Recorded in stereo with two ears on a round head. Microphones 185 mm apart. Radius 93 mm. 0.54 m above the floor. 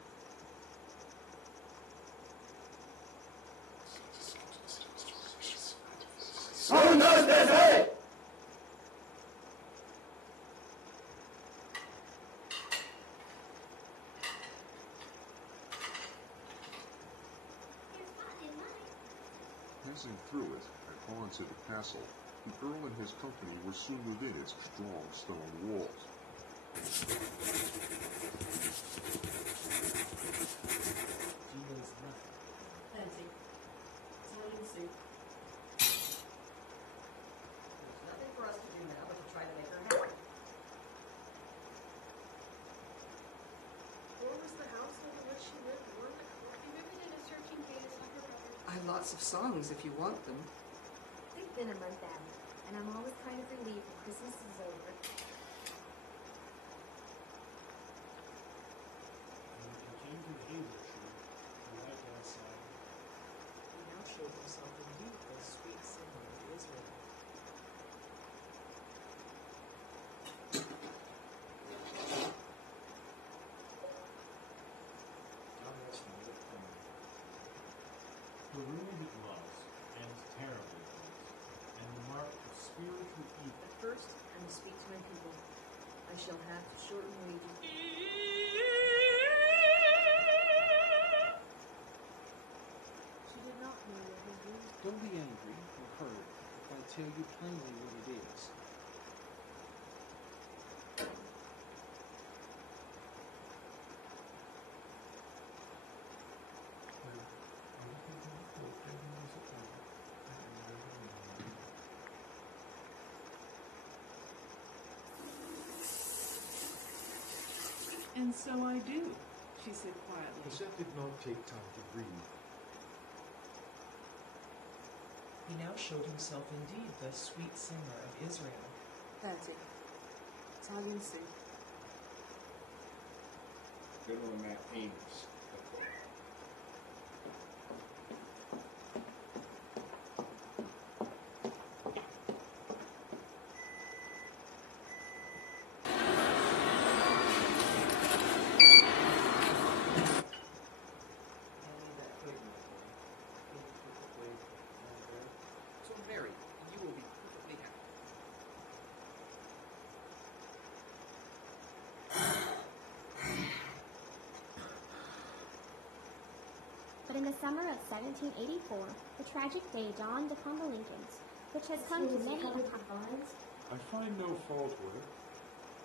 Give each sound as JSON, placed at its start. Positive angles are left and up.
{"t": 3.9, "sound": "whispering", "side_deg": 45, "distance_m": 1.3}
{"t": 6.7, "sound": "a shout", "side_deg": -15, "distance_m": 0.9}
{"t": 11.7, "sound": "dishes clattering", "side_deg": -5, "distance_m": 2.5}
{"t": 17.9, "sound": "a woman speaking", "side_deg": 35, "distance_m": 5.0}
{"t": 19.8, "sound": "a man speaking", "side_deg": -20, "distance_m": 0.8}
{"t": 26.8, "sound": "writing", "side_deg": 40, "distance_m": 1.0}
{"t": 31.5, "sound": "a man speaking", "side_deg": -15, "distance_m": 3.5}
{"t": 32.9, "sound": "a woman speaking", "side_deg": 30, "distance_m": 5.5}
{"t": 35.8, "sound": "breaking glass", "side_deg": 80, "distance_m": 1.2}
{"t": 37.8, "sound": "a man speaking", "side_deg": 65, "distance_m": 2.5}
{"t": 39.9, "sound": "dripping", "side_deg": 50, "distance_m": 1.5}
{"t": 44.2, "sound": "a woman speaking", "side_deg": -55, "distance_m": 2.0}
{"t": 46.6, "sound": "a woman speaking", "side_deg": 40, "distance_m": 3.0}
{"t": 48.7, "sound": "a woman speaking", "side_deg": 55, "distance_m": 1.2}
{"t": 51.4, "sound": "a woman speaking", "side_deg": 10, "distance_m": 2.0}
{"t": 55.0, "sound": "a camera shutter", "side_deg": 45, "distance_m": 3.0}
{"t": 59.5, "sound": "a man speaking", "side_deg": 35, "distance_m": 3.5}
{"t": 63.8, "sound": "a woman speaking", "side_deg": 15, "distance_m": 1.4}
{"t": 70.3, "sound": "crushing", "side_deg": 20, "distance_m": 6.0}
{"t": 73.8, "sound": "a cowbell", "side_deg": -15, "distance_m": 5.5}
{"t": 75.6, "sound": "a man speaking", "side_deg": 5, "distance_m": 5.0}
{"t": 78.5, "sound": "a man speaking", "side_deg": 10, "distance_m": 5.5}
{"t": 83.6, "sound": "a woman speaking", "side_deg": -10, "distance_m": 1.7}
{"t": 87.6, "sound": "singing", "side_deg": -50, "distance_m": 1.0}
{"t": 93.3, "sound": "a woman speaking", "side_deg": -20, "distance_m": 0.9}
{"t": 94.8, "sound": "a man speaking", "side_deg": 30, "distance_m": 0.7}
{"t": 101.0, "sound": "a door slam", "side_deg": 15, "distance_m": 9.5}
{"t": 107.0, "sound": "a man speaking", "side_deg": 65, "distance_m": 3.5}
{"t": 111.4, "sound": "an explosion", "side_deg": -5, "distance_m": 1.1}
{"t": 115.1, "sound": "a running tap", "side_deg": 15, "distance_m": 3.0}
{"t": 118.2, "sound": "a woman speaking", "side_deg": -35, "distance_m": 1.1}
{"t": 120.4, "sound": "a man speaking", "side_deg": -5, "distance_m": 1.7}
{"t": 125.5, "sound": "a woman speaking", "side_deg": 5, "distance_m": 3.5}
{"t": 129.2, "sound": "a woman speaking", "side_deg": -15, "distance_m": 1.1}
{"t": 134.1, "sound": "a man speaking", "side_deg": 35, "distance_m": 4.5}
{"t": 135.7, "sound": "a cat meowing", "side_deg": -25, "distance_m": 3.5}
{"t": 137.2, "sound": "running footsteps", "side_deg": 70, "distance_m": 2.5}
{"t": 143.6, "sound": "a ringtone", "side_deg": 10, "distance_m": 7.0}
{"t": 145.8, "sound": "an alarm", "side_deg": 60, "distance_m": 0.6}
{"t": 150.3, "sound": "a piano", "side_deg": 5, "distance_m": 5.0}
{"t": 151.6, "sound": "a man speaking", "side_deg": -15, "distance_m": 5.0}
{"t": 155.8, "sound": "a man speaking", "side_deg": -45, "distance_m": 1.2}
{"t": 162.1, "sound": "a gasp", "side_deg": 40, "distance_m": 1.7}
{"t": 164.5, "sound": "breathing", "side_deg": -60, "distance_m": 1.8}
{"t": 167.1, "sound": "a woman speaking", "side_deg": -20, "distance_m": 0.6}
{"t": 171.8, "sound": "a woman speaking", "side_deg": 25, "distance_m": 6.0}
{"t": 173.7, "sound": "a man speaking", "side_deg": -30, "distance_m": 1.1}